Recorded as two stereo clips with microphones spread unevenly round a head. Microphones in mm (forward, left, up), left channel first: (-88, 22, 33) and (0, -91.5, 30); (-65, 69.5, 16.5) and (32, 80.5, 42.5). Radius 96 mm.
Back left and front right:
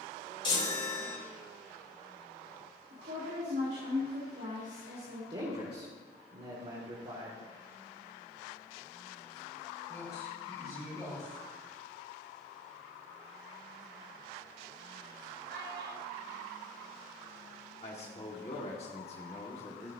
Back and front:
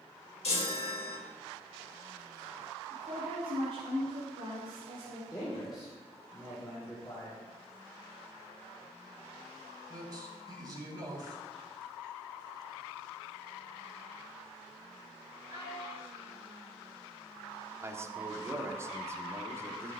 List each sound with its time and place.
0.4 s a chime: straight behind, 3 m
2.9 s a woman speaking: 25° right, 4 m
5.3 s a man speaking: 100° right, 2 m
9.9 s a man speaking: 55° left, 5 m
15.5 s a child speaking: 55° right, 1.7 m
17.8 s a man speaking: 70° left, 1.7 m